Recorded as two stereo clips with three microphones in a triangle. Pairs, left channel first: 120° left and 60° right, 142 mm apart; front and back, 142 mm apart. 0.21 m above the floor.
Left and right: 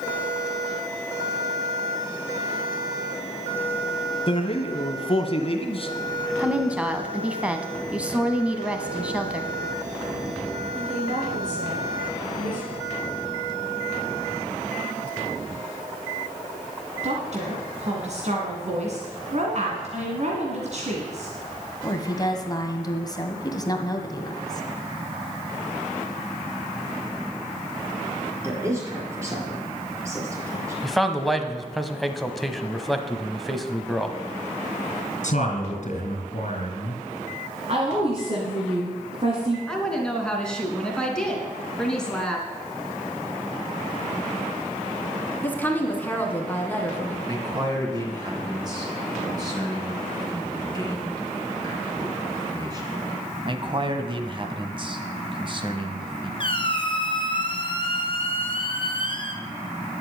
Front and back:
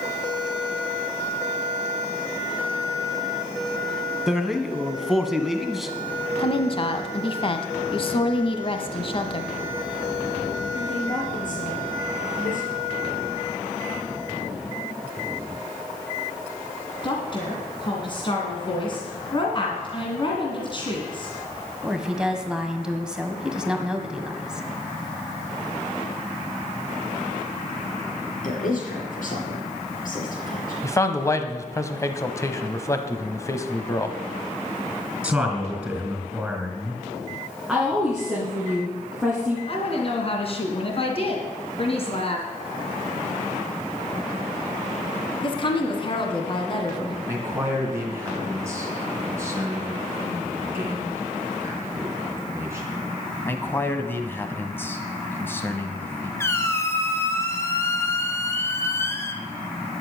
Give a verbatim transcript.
thirty or forty leagues. Come in, child, and be fed. You sorely need rest and shelter. Doctor, called a startled voice, row out, I am right under the trees. Or if he does lie in doing so, he does not know that he lies. There is trouble for someone, persisted Catch. He found the light of his present exaltation reflected in the face of the girl. Sonia looked at him inquiringly. I always send for you. If I see, I want to know how to shoot one if I did. Bernice laughed. His coming was heralded by a letter from inquired the inhabitants concerning gain. I inquired of the inhabitants concerning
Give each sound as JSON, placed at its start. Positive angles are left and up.
{"t": 4.3, "sound": "a man speaking", "azimuth_deg": 90, "distance_m": 1.4}
{"t": 6.4, "sound": "a woman speaking", "azimuth_deg": 15, "distance_m": 1.2}
{"t": 10.7, "sound": "a woman speaking", "azimuth_deg": -25, "distance_m": 6.5}
{"t": 17.0, "sound": "a woman speaking", "azimuth_deg": -45, "distance_m": 2.0}
{"t": 21.8, "sound": "a woman speaking", "azimuth_deg": 100, "distance_m": 1.5}
{"t": 28.4, "sound": "a woman speaking", "azimuth_deg": 10, "distance_m": 4.5}
{"t": 30.8, "sound": "a man speaking", "azimuth_deg": 30, "distance_m": 1.1}
{"t": 35.2, "sound": "a man speaking", "azimuth_deg": 100, "distance_m": 3.5}
{"t": 37.7, "sound": "a woman speaking", "azimuth_deg": -95, "distance_m": 3.0}
{"t": 39.7, "sound": "a woman speaking", "azimuth_deg": 35, "distance_m": 3.0}
{"t": 45.4, "sound": "a woman speaking", "azimuth_deg": 45, "distance_m": 2.5}
{"t": 47.3, "sound": "a man speaking", "azimuth_deg": -115, "distance_m": 2.5}
{"t": 53.5, "sound": "a man speaking", "azimuth_deg": -65, "distance_m": 1.3}
{"t": 56.4, "sound": "a squeak", "azimuth_deg": 70, "distance_m": 1.4}